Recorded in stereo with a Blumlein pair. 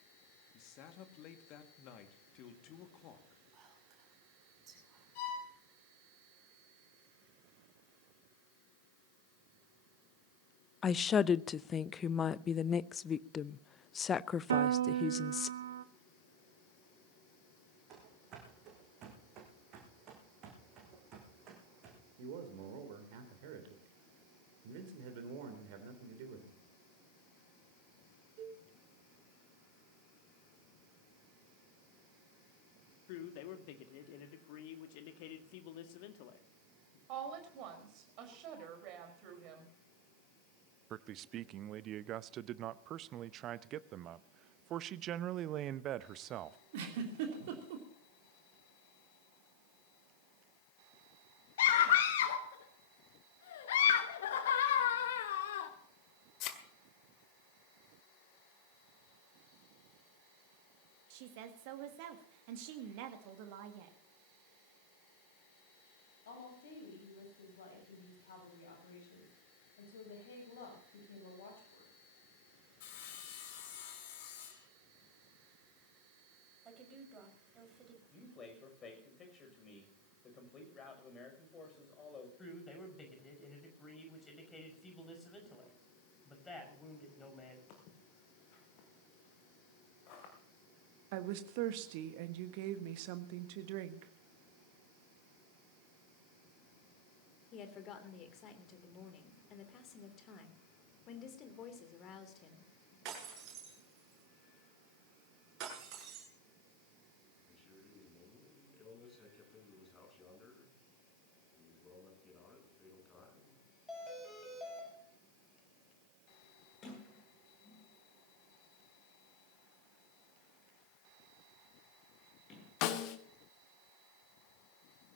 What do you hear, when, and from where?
0.5 s a man speaking: 40° left, 1.9 m
3.5 s whispering: 30° right, 8.5 m
5.2 s a violin: 50° left, 5.5 m
10.8 s a woman speaking: 20° left, 0.6 m
14.5 s a piano: 65° right, 0.5 m
17.9 s running footsteps: 35° right, 5.5 m
22.2 s a man speaking: 50° right, 3 m
28.4 s a cowbell: 40° right, 8.5 m
33.1 s a man speaking: 45° left, 2.0 m
37.1 s a woman speaking: 40° right, 4.5 m
40.9 s a man speaking: 35° right, 0.7 m
46.7 s a giggle: 50° right, 3 m
51.6 s a scream: 60° left, 1.1 m
56.4 s a thud: 40° left, 1.8 m
61.1 s a woman speaking: 45° right, 2 m
66.2 s a woman speaking: 60° left, 8 m
72.8 s sawing: 50° left, 2.5 m
76.7 s a woman speaking: 25° right, 5 m
78.1 s a man speaking: 25° left, 6.5 m
82.4 s a man speaking: 15° left, 5.5 m
87.7 s footsteps: 45° left, 4.5 m
91.1 s a woman speaking: 45° right, 1.5 m
97.5 s a woman speaking: 30° left, 3 m
103.0 s breaking glass: 40° right, 8 m
107.4 s a man speaking: 20° left, 9 m
113.9 s a doorbell: 5° left, 8.5 m
116.8 s a sliding door: 25° left, 10 m
122.8 s a snare drum: 40° left, 1.5 m